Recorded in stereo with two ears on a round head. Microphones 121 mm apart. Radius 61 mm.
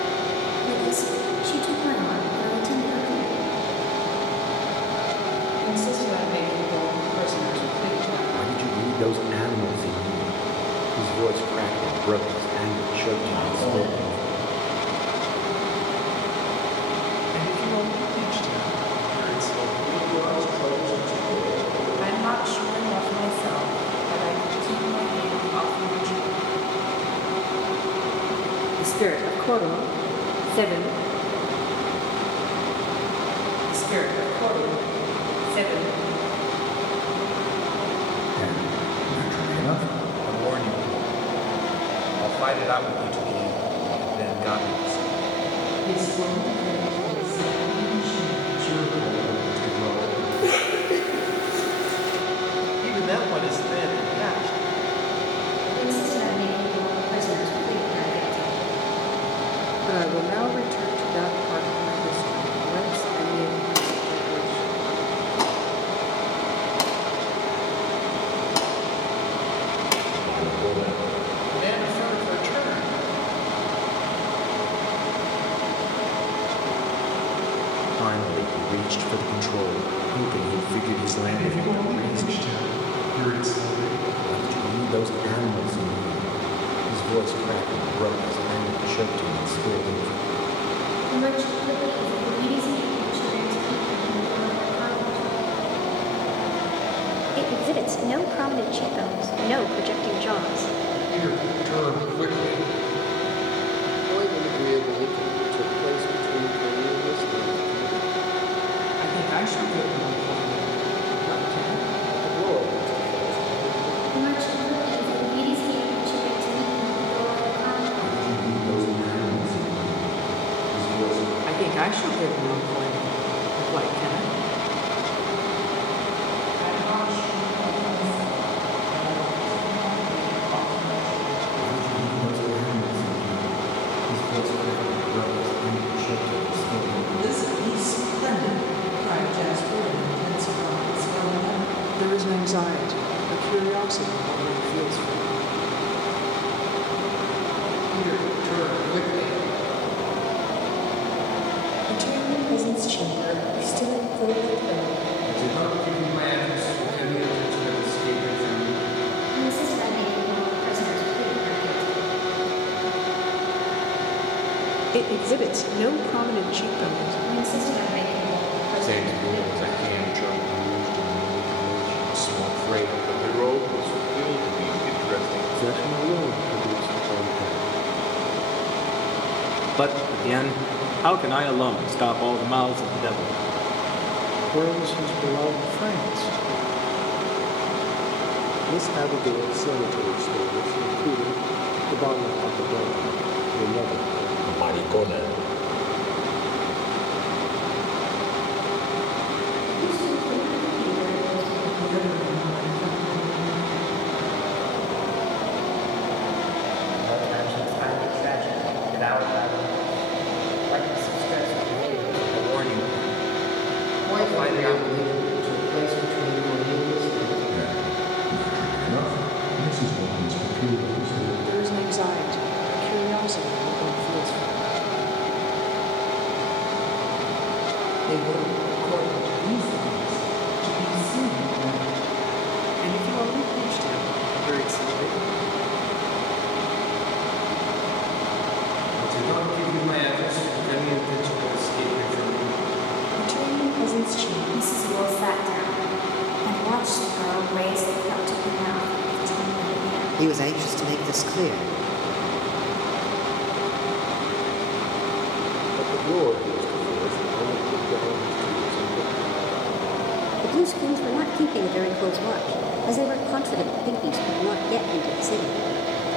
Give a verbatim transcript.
With this, she took my arm and I attended her home. You insisted on making both prisoners with pleasure. Why did you read those animals in you? His voice cracked and broke, his anger choked in his throat. And if you only reached him, I'm not sure enough myself that I could keep my hand off the tree. The spirit of Koro, seven. The spirit of Koro, seven. And naturally enough, I warn you, I'll fight it out with you to the end, and then God knows. His word is even that one is thin and patched. You insisted on making all the prisoners complete their victim. But I will now return to that part of my history whence I made my declaration. The man affirmed her return. Finally, he reached for the control, hoping he figured his landing if you only reached him. Here it is. Why did you leave those animals in you? His voice cracked and broke, his anger choked him and scared him. The merchant quickly opened the ladies and children's kingdom and found a carved. It exhibits no prominent cheekbones, no projecting jaws. Here, turn quickly. Why did the Great Awakening took place between Cornelius and I think I should go to my home. The world is the first. The merchant quickly opened the ladies' hand and children's kingdom and found a carved. I think I shall give him employment, replied Kenneth. I'm not sure of myself. This is splendid, cried Jasper in intense surprise. There is an anxiety, a curiosity one feels for me. Peter, turn quickly. Entering the peasant's chamber, he stood at the foot of the throne. I did not give you my address with any intention of escaping from you. You insist on making all the prisoners plead their guilty. It exhibits no prominent cheekbones. You insisted on making all the prisoners plead their guilty. I came drunk, bruised, and moved, small freight. But the road was filled to be interesting. Possession alone produced its own path. But, again, how can I alone stop all the mouths of the devil? Where was his beloved France? Miss Abigail sanitary stores, including the bottom of the building, your mother. Maricona. They were, according to these things, to be seen now. And if you only reached him, very slowly. I did not give you my address with any intention of escaping from you. Entering the peasant's chamber, Missus Will sat down and watched the girl raise the cup to her mouth with his trembling hand. He was anxious to make this clear. But the Lord The Blueskins were not keeping a very close watch, as they were confident the Pinkies could not get into the city.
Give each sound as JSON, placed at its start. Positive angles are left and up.
{"t": 0.7, "sound": "a woman speaking", "side_deg": 75, "distance_m": 3.0}
{"t": 5.5, "sound": "a woman speaking", "side_deg": 40, "distance_m": 3.0}
{"t": 8.3, "sound": "a man speaking", "side_deg": -10, "distance_m": 1.1}
{"t": 13.2, "sound": "a man speaking", "side_deg": 60, "distance_m": 6.5}
{"t": 17.3, "sound": "a man speaking", "side_deg": 55, "distance_m": 1.5}
{"t": 19.8, "sound": "a man speaking", "side_deg": 70, "distance_m": 3.0}
{"t": 22.0, "sound": "a woman speaking", "side_deg": 0, "distance_m": 2.0}
{"t": 28.8, "sound": "a woman speaking", "side_deg": 30, "distance_m": 0.7}
{"t": 33.7, "sound": "a woman speaking", "side_deg": -60, "distance_m": 3.0}
{"t": 38.4, "sound": "a man speaking", "side_deg": 35, "distance_m": 2.5}
{"t": 40.3, "sound": "a man speaking", "side_deg": 15, "distance_m": 1.7}
{"t": 45.9, "sound": "a woman speaking", "side_deg": -5, "distance_m": 4.0}
{"t": 48.6, "sound": "a man speaking", "side_deg": -25, "distance_m": 4.0}
{"t": 50.3, "sound": "a cough", "side_deg": 30, "distance_m": 1.2}
{"t": 52.8, "sound": "a man speaking", "side_deg": -5, "distance_m": 1.7}
{"t": 55.7, "sound": "a woman speaking", "side_deg": 80, "distance_m": 5.0}
{"t": 59.9, "sound": "a woman speaking", "side_deg": 15, "distance_m": 0.9}
{"t": 63.8, "sound": "an explosion", "side_deg": 25, "distance_m": 1.3}
{"t": 70.1, "sound": "a man speaking", "side_deg": -55, "distance_m": 4.0}
{"t": 71.5, "sound": "a woman speaking", "side_deg": 55, "distance_m": 2.0}
{"t": 78.0, "sound": "a man speaking", "side_deg": 35, "distance_m": 0.9}
{"t": 81.3, "sound": "a man speaking", "side_deg": -70, "distance_m": 2.5}
{"t": 84.2, "sound": "a man speaking", "side_deg": 30, "distance_m": 1.6}
{"t": 91.1, "sound": "a woman speaking", "side_deg": -80, "distance_m": 6.0}
{"t": 97.4, "sound": "a woman speaking", "side_deg": 5, "distance_m": 0.9}
{"t": 101.1, "sound": "a man speaking", "side_deg": 35, "distance_m": 2.5}
{"t": 104.1, "sound": "a man speaking", "side_deg": -35, "distance_m": 0.9}
{"t": 109.0, "sound": "a woman speaking", "side_deg": 30, "distance_m": 2.5}
{"t": 112.1, "sound": "a man speaking", "side_deg": -25, "distance_m": 1.8}
{"t": 114.1, "sound": "a woman speaking", "side_deg": -75, "distance_m": 5.0}
{"t": 118.0, "sound": "a man speaking", "side_deg": 25, "distance_m": 6.0}
{"t": 121.5, "sound": "a woman speaking", "side_deg": -15, "distance_m": 1.4}
{"t": 126.6, "sound": "a woman speaking", "side_deg": -40, "distance_m": 3.5}
{"t": 131.6, "sound": "a man speaking", "side_deg": 30, "distance_m": 3.5}
{"t": 137.2, "sound": "a woman speaking", "side_deg": -50, "distance_m": 3.5}
{"t": 141.9, "sound": "a woman speaking", "side_deg": -30, "distance_m": 1.0}
{"t": 147.9, "sound": "a man speaking", "side_deg": 40, "distance_m": 2.5}
{"t": 151.9, "sound": "a woman speaking", "side_deg": 60, "distance_m": 2.0}
{"t": 155.2, "sound": "a man speaking", "side_deg": 65, "distance_m": 4.0}
{"t": 159.3, "sound": "a woman speaking", "side_deg": -80, "distance_m": 6.5}
{"t": 164.9, "sound": "a woman speaking", "side_deg": 45, "distance_m": 0.9}
{"t": 167.2, "sound": "a woman speaking", "side_deg": -65, "distance_m": 3.0}
{"t": 168.8, "sound": "a man speaking", "side_deg": -30, "distance_m": 1.0}
{"t": 173.1, "sound": "a man speaking", "side_deg": -10, "distance_m": 1.2}
{"t": 175.5, "sound": "a man speaking", "side_deg": -10, "distance_m": 0.7}
{"t": 179.8, "sound": "a man speaking", "side_deg": 5, "distance_m": 0.7}
{"t": 184.5, "sound": "a man speaking", "side_deg": 0, "distance_m": 0.7}
{"t": 188.7, "sound": "a man speaking", "side_deg": 20, "distance_m": 0.7}
{"t": 194.5, "sound": "a man speaking", "side_deg": 45, "distance_m": 1.1}
{"t": 199.7, "sound": "a woman speaking", "side_deg": 70, "distance_m": 4.0}
{"t": 201.6, "sound": "a woman speaking", "side_deg": -70, "distance_m": 6.0}
{"t": 207.0, "sound": "a man speaking", "side_deg": -55, "distance_m": 2.5}
{"t": 212.3, "sound": "a man speaking", "side_deg": 10, "distance_m": 1.6}
{"t": 214.1, "sound": "a man speaking", "side_deg": -10, "distance_m": 4.0}
{"t": 217.5, "sound": "a man speaking", "side_deg": -55, "distance_m": 2.5}
{"t": 221.4, "sound": "a woman speaking", "side_deg": -40, "distance_m": 0.9}
{"t": 228.1, "sound": "a woman speaking", "side_deg": 10, "distance_m": 2.0}
{"t": 232.8, "sound": "a man speaking", "side_deg": 20, "distance_m": 1.1}
{"t": 239.0, "sound": "a man speaking", "side_deg": 60, "distance_m": 3.0}
{"t": 243.2, "sound": "a woman speaking", "side_deg": 45, "distance_m": 2.0}
{"t": 244.5, "sound": "a woman speaking", "side_deg": 25, "distance_m": 3.0}
{"t": 250.2, "sound": "a man speaking", "side_deg": -25, "distance_m": 0.8}
{"t": 255.8, "sound": "a man speaking", "side_deg": 15, "distance_m": 1.0}
{"t": 260.4, "sound": "a woman speaking", "side_deg": 20, "distance_m": 0.8}